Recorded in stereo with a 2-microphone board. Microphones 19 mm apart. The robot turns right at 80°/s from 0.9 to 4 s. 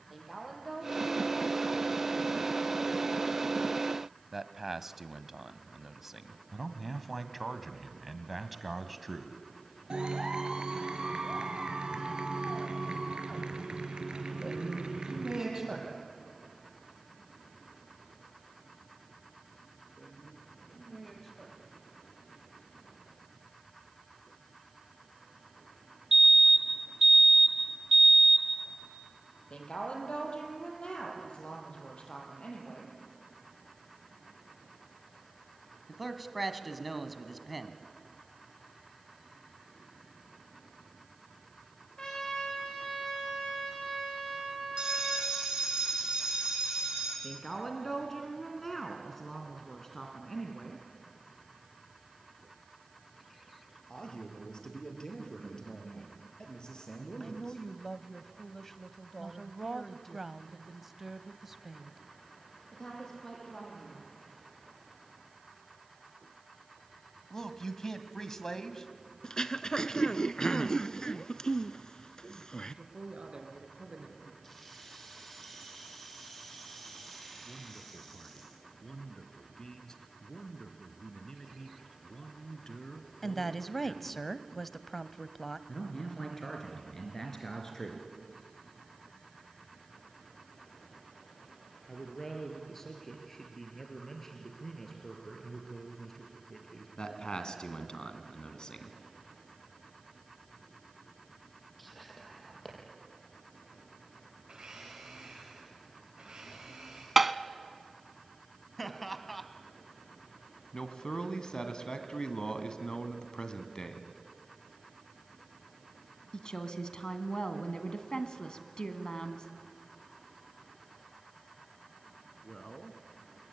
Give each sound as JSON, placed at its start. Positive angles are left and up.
{"t": 0.1, "sound": "a woman speaking", "azimuth_deg": -5, "distance_m": 6.5}
{"t": 4.3, "sound": "a man speaking", "side_deg": -20, "distance_m": 1.1}
{"t": 6.5, "sound": "a man speaking", "side_deg": -5, "distance_m": 1.8}
{"t": 9.9, "sound": "a clap", "side_deg": -55, "distance_m": 3.5}
{"t": 14.4, "sound": "a man speaking", "side_deg": -35, "distance_m": 8.0}
{"t": 20.0, "sound": "a man speaking", "side_deg": 5, "distance_m": 7.0}
{"t": 26.1, "sound": "a fire alarm", "side_deg": -20, "distance_m": 1.9}
{"t": 29.5, "sound": "a woman speaking", "side_deg": 75, "distance_m": 6.0}
{"t": 35.9, "sound": "a man speaking", "side_deg": 0, "distance_m": 1.6}
{"t": 42.0, "sound": "a trumpet", "side_deg": 40, "distance_m": 10.0}
{"t": 44.8, "sound": "a bell", "side_deg": -50, "distance_m": 6.5}
{"t": 47.2, "sound": "a woman speaking", "side_deg": 15, "distance_m": 2.0}
{"t": 53.9, "sound": "a man speaking", "side_deg": 45, "distance_m": 5.5}
{"t": 57.2, "sound": "a woman speaking", "side_deg": 15, "distance_m": 0.9}
{"t": 59.2, "sound": "a woman speaking", "side_deg": -20, "distance_m": 0.9}
{"t": 62.7, "sound": "a woman speaking", "side_deg": 30, "distance_m": 9.5}
{"t": 67.3, "sound": "a man speaking", "side_deg": 25, "distance_m": 1.8}
{"t": 69.2, "sound": "throat clearing", "side_deg": 40, "distance_m": 0.7}
{"t": 72.6, "sound": "a woman speaking", "side_deg": -65, "distance_m": 3.5}
{"t": 74.4, "sound": "keys jangling", "side_deg": 15, "distance_m": 7.0}
{"t": 77.4, "sound": "a man speaking", "side_deg": 35, "distance_m": 2.5}
{"t": 83.2, "sound": "a woman speaking", "side_deg": 10, "distance_m": 1.0}
{"t": 85.7, "sound": "a man speaking", "side_deg": 20, "distance_m": 3.5}
{"t": 91.9, "sound": "a man speaking", "side_deg": 20, "distance_m": 3.5}
{"t": 97.0, "sound": "a man speaking", "side_deg": 45, "distance_m": 2.5}
{"t": 101.8, "sound": "whispering", "side_deg": 5, "distance_m": 7.0}
{"t": 104.5, "sound": "a blender", "side_deg": -55, "distance_m": 8.0}
{"t": 107.2, "sound": "tapping", "side_deg": -10, "distance_m": 0.8}
{"t": 108.8, "sound": "laughter", "side_deg": 10, "distance_m": 1.6}
{"t": 110.7, "sound": "a man speaking", "side_deg": 45, "distance_m": 1.8}
{"t": 116.3, "sound": "a woman speaking", "side_deg": 50, "distance_m": 1.8}
{"t": 122.4, "sound": "a man speaking", "side_deg": 25, "distance_m": 1.9}